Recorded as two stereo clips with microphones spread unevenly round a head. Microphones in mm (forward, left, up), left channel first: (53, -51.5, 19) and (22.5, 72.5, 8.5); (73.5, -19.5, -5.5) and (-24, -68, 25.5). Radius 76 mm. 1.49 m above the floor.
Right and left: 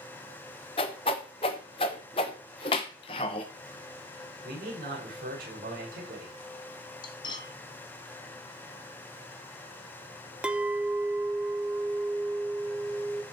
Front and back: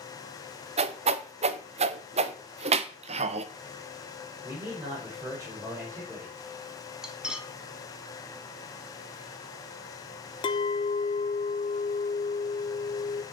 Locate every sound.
0.8 s a whoosh: 135° right, 1.0 m
4.4 s a man speaking: 135° left, 5.5 m
7.0 s cutlery clinking: 100° right, 1.0 m
10.4 s a clink: 20° left, 0.5 m